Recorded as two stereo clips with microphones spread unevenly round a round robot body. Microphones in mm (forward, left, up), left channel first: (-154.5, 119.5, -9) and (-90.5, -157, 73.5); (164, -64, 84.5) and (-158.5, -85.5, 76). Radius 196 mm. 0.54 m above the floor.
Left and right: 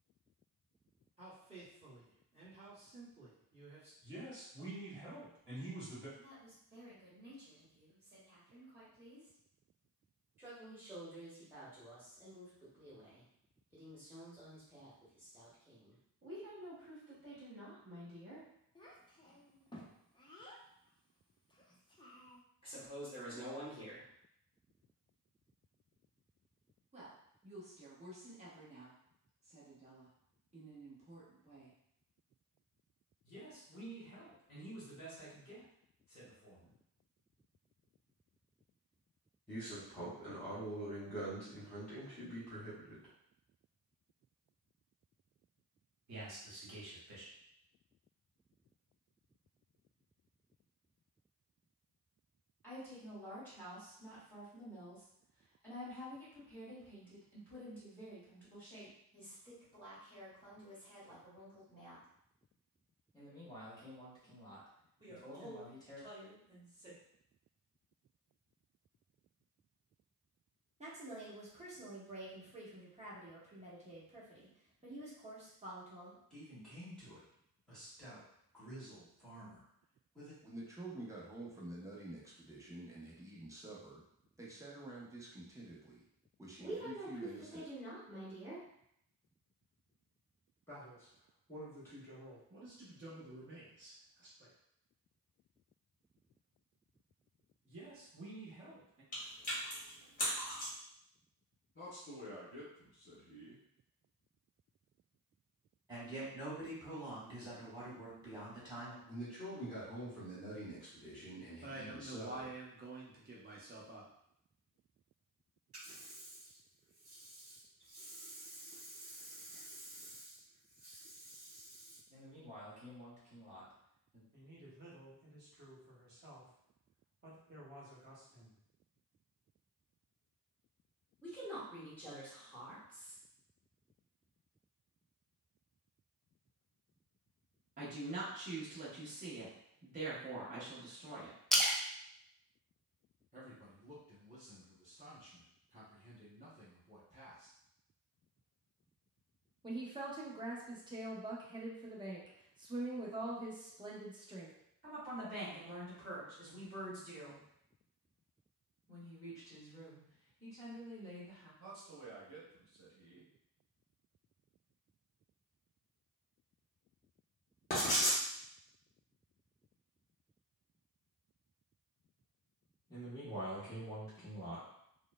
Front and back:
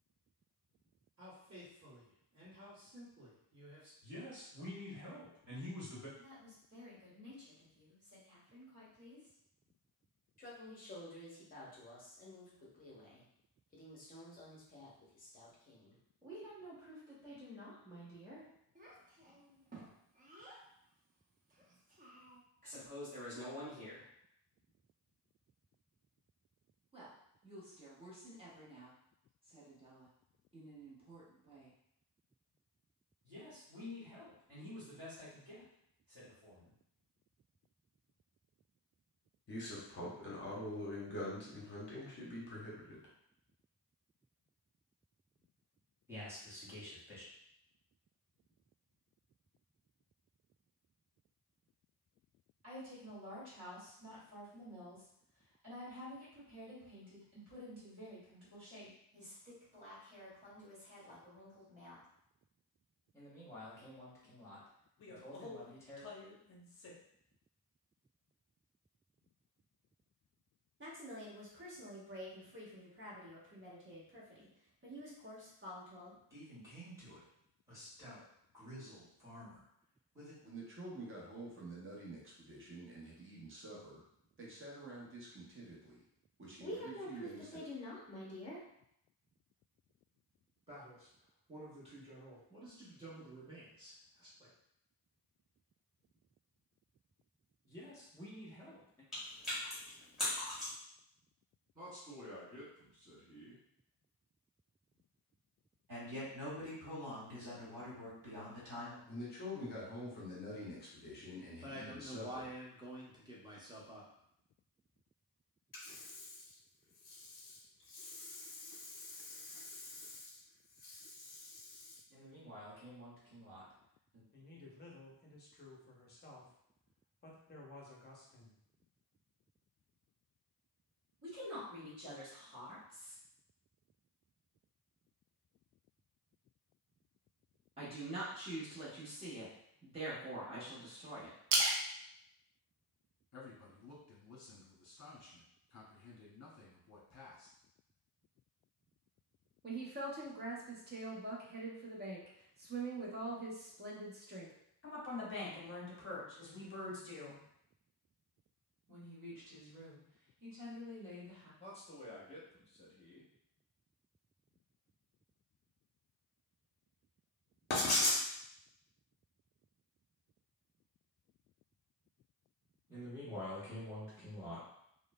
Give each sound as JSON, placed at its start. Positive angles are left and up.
{"t": 1.2, "sound": "a man speaking", "azimuth_deg": -160, "distance_m": 1.5}
{"t": 4.0, "sound": "a man speaking", "azimuth_deg": -175, "distance_m": 1.6}
{"t": 6.2, "sound": "a woman speaking", "azimuth_deg": -140, "distance_m": 1.3}
{"t": 10.4, "sound": "a woman speaking", "azimuth_deg": 35, "distance_m": 0.8}
{"t": 16.2, "sound": "a woman speaking", "azimuth_deg": -105, "distance_m": 0.9}
{"t": 18.8, "sound": "a child speaking", "azimuth_deg": 140, "distance_m": 0.5}
{"t": 22.6, "sound": "a man speaking", "azimuth_deg": 135, "distance_m": 1.6}
{"t": 26.9, "sound": "a woman speaking", "azimuth_deg": -150, "distance_m": 0.9}
{"t": 33.2, "sound": "a man speaking", "azimuth_deg": 110, "distance_m": 1.2}
{"t": 39.5, "sound": "a man speaking", "azimuth_deg": 40, "distance_m": 0.8}
{"t": 46.1, "sound": "a man speaking", "azimuth_deg": -100, "distance_m": 1.1}
{"t": 52.6, "sound": "a woman speaking", "azimuth_deg": 165, "distance_m": 1.6}
{"t": 59.1, "sound": "a woman speaking", "azimuth_deg": 135, "distance_m": 1.5}
{"t": 63.1, "sound": "a man speaking", "azimuth_deg": 80, "distance_m": 0.8}
{"t": 65.0, "sound": "a man speaking", "azimuth_deg": 15, "distance_m": 0.7}
{"t": 70.8, "sound": "a woman speaking", "azimuth_deg": -155, "distance_m": 1.1}
{"t": 76.3, "sound": "a man speaking", "azimuth_deg": 125, "distance_m": 1.3}
{"t": 80.4, "sound": "a man speaking", "azimuth_deg": -175, "distance_m": 0.7}
{"t": 86.6, "sound": "a woman speaking", "azimuth_deg": 40, "distance_m": 0.7}
{"t": 90.7, "sound": "a man speaking", "azimuth_deg": 135, "distance_m": 1.1}
{"t": 92.5, "sound": "a man speaking", "azimuth_deg": -120, "distance_m": 0.8}
{"t": 97.7, "sound": "a man speaking", "azimuth_deg": -70, "distance_m": 0.7}
{"t": 99.1, "sound": "chewing", "azimuth_deg": 95, "distance_m": 0.9}
{"t": 101.8, "sound": "a man speaking", "azimuth_deg": 110, "distance_m": 1.6}
{"t": 105.9, "sound": "a man speaking", "azimuth_deg": -165, "distance_m": 1.3}
{"t": 109.1, "sound": "a man speaking", "azimuth_deg": 45, "distance_m": 1.0}
{"t": 111.6, "sound": "a man speaking", "azimuth_deg": -130, "distance_m": 0.6}
{"t": 115.7, "sound": "a running tap", "azimuth_deg": 5, "distance_m": 0.9}
{"t": 122.1, "sound": "a man speaking", "azimuth_deg": -150, "distance_m": 1.5}
{"t": 124.3, "sound": "a man speaking", "azimuth_deg": -20, "distance_m": 0.7}
{"t": 131.2, "sound": "a woman speaking", "azimuth_deg": 175, "distance_m": 1.3}
{"t": 137.8, "sound": "a woman speaking", "azimuth_deg": -140, "distance_m": 0.8}
{"t": 141.5, "sound": "a splash", "azimuth_deg": 180, "distance_m": 0.5}
{"t": 143.3, "sound": "a man speaking", "azimuth_deg": 0, "distance_m": 1.1}
{"t": 149.6, "sound": "a woman speaking", "azimuth_deg": -170, "distance_m": 0.7}
{"t": 154.8, "sound": "a woman speaking", "azimuth_deg": -10, "distance_m": 1.0}
{"t": 158.9, "sound": "a woman speaking", "azimuth_deg": 170, "distance_m": 1.6}
{"t": 161.6, "sound": "a man speaking", "azimuth_deg": -60, "distance_m": 0.8}
{"t": 167.7, "sound": "writing", "azimuth_deg": 60, "distance_m": 0.5}
{"t": 172.9, "sound": "a man speaking", "azimuth_deg": 115, "distance_m": 0.7}